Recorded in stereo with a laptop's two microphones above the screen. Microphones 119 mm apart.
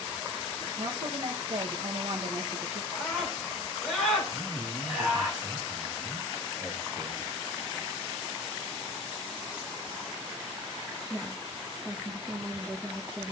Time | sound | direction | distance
0.8 | a woman speaking | 65° right (ahead or behind) | 1.3 m
2.9 | a scream | 10° right (ahead or behind) | 4 m
4.3 | a man speaking | 20° right (ahead or behind) | 3 m
11.1 | a woman speaking | 10° right (ahead or behind) | 0.8 m